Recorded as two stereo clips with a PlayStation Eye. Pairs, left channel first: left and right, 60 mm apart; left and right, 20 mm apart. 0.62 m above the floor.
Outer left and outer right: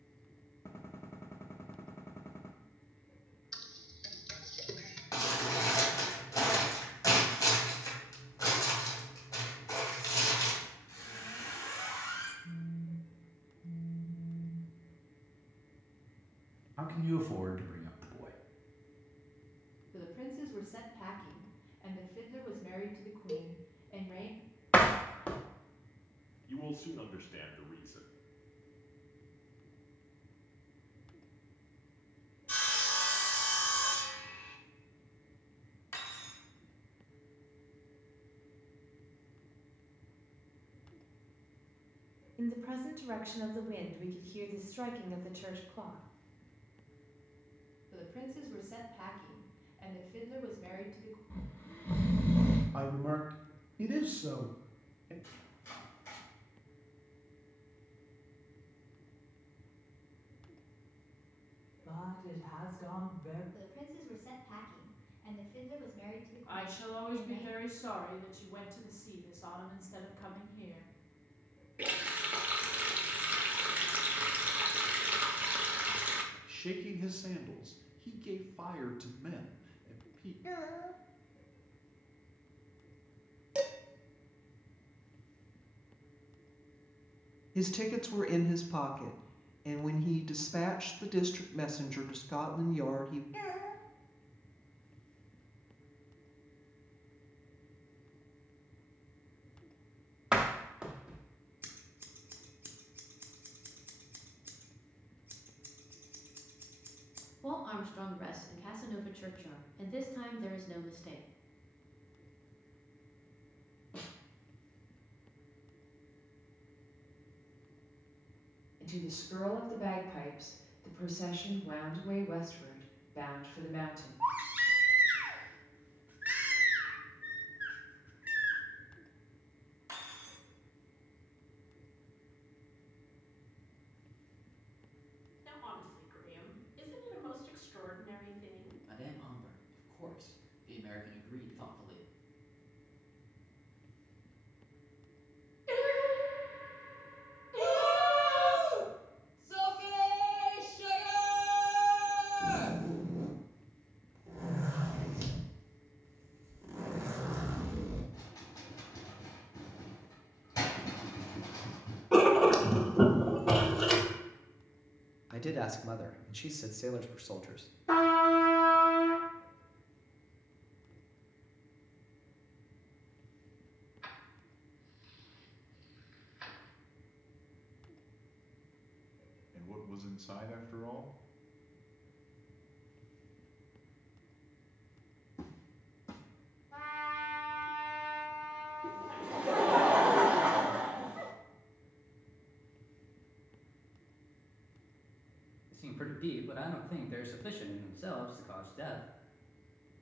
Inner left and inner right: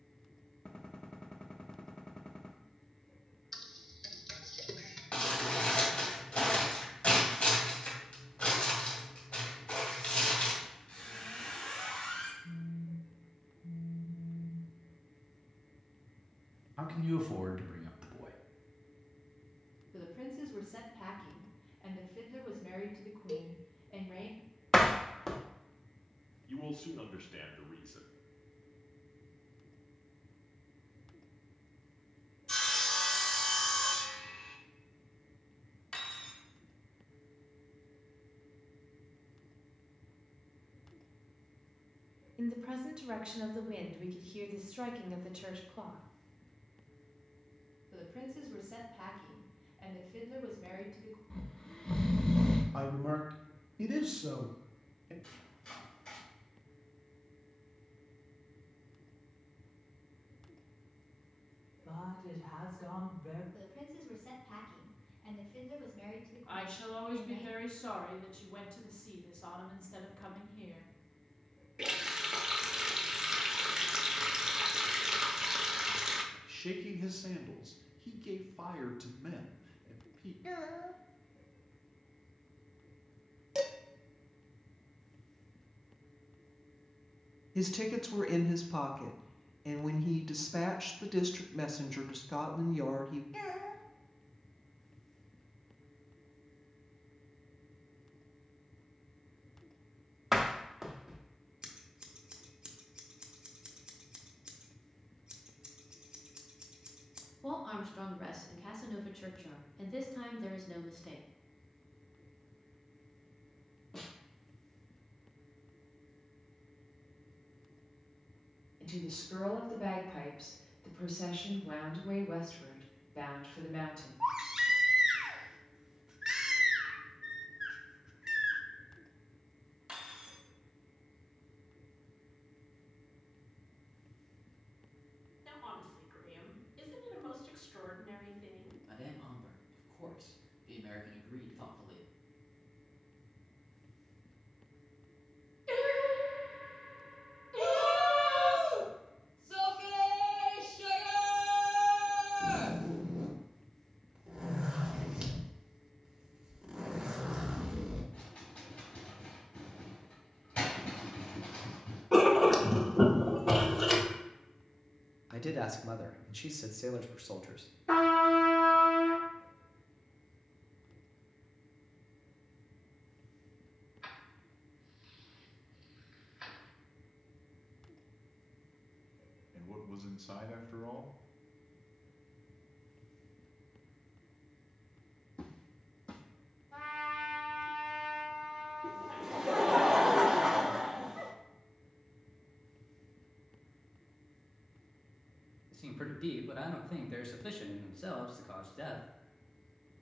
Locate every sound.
0.7 s a gunshot: 50° left (ahead or behind), 0.6 m
3.5 s typing on a keyboard: 10° left (ahead or behind), 0.5 m
5.1 s crumpling: 75° left (ahead or behind), 1.9 m
10.6 s a squeak: 75° left (ahead or behind), 1.3 m
12.4 s a phone buzzing: 5° left (ahead or behind), 1.0 m
16.8 s a man speaking: 45° right (ahead or behind), 0.8 m
19.9 s a woman speaking: 35° left (ahead or behind), 1.0 m
23.3 s a cowbell: 10° left (ahead or behind), 0.5 m
24.7 s a door slam: 20° left (ahead or behind), 0.6 m
26.5 s a man speaking: 45° left (ahead or behind), 0.8 m
32.5 s sawing: 25° left (ahead or behind), 0.7 m
35.9 s cutlery clinking: 45° left (ahead or behind), 0.8 m
42.4 s a woman speaking: 40° right (ahead or behind), 0.7 m
47.9 s a woman speaking: 5° right (ahead or behind), 0.9 m
51.3 s snoring: 35° left (ahead or behind), 0.7 m
52.7 s a man speaking: 30° right (ahead or behind), 0.8 m
55.2 s chopping: 40° left (ahead or behind), 1.9 m
61.9 s a man speaking: 45° left (ahead or behind), 2.5 m
63.5 s a woman speaking: 35° left (ahead or behind), 2 m
66.5 s a woman speaking: 50° left (ahead or behind), 1.1 m
71.8 s a running tap: 30° right (ahead or behind), 0.6 m
76.3 s a man speaking: 15° right (ahead or behind), 0.6 m
80.4 s a child speaking: 45° left (ahead or behind), 0.5 m
83.5 s dishes clattering: 20° right (ahead or behind), 0.6 m
87.5 s a woman speaking: 10° left (ahead or behind), 0.5 m
93.3 s a child speaking: 30° left (ahead or behind), 0.6 m
100.3 s a door slam: 15° right (ahead or behind), 0.7 m
101.6 s scissors: 35° right (ahead or behind), 0.6 m
107.4 s a woman speaking: 15° left (ahead or behind), 1.1 m
113.9 s a snare drum: 15° left (ahead or behind), 1.2 m
118.8 s a woman speaking: 55° left (ahead or behind), 2.5 m
124.2 s a baby crying: 30° right (ahead or behind), 0.5 m
129.9 s cutlery clinking: 55° right (ahead or behind), 1.6 m
135.4 s a woman speaking: 30° left (ahead or behind), 1.7 m
138.9 s a man speaking: 5° left (ahead or behind), 1.1 m
145.7 s singing: 45° left (ahead or behind), 2 m
147.6 s a shout: 50° left (ahead or behind), 2.5 m
152.4 s a zipper: 45° right (ahead or behind), 1.0 m
158.1 s a rattle: 85° left, 1.6 m
162.1 s writing: 5° left (ahead or behind), 0.7 m
165.3 s a man speaking: centre (ahead or behind), 0.5 m
167.9 s a trumpet: 60° left (ahead or behind), 1.8 m
174.0 s keys jangling: 10° right (ahead or behind), 1.5 m
179.5 s a man speaking: 10° right (ahead or behind), 0.7 m
185.4 s footsteps: 55° left (ahead or behind), 1.0 m
186.7 s a trumpet: 35° left (ahead or behind), 2 m
188.8 s laughter: 20° right (ahead or behind), 0.7 m
195.7 s a man speaking: 30° left (ahead or behind), 0.7 m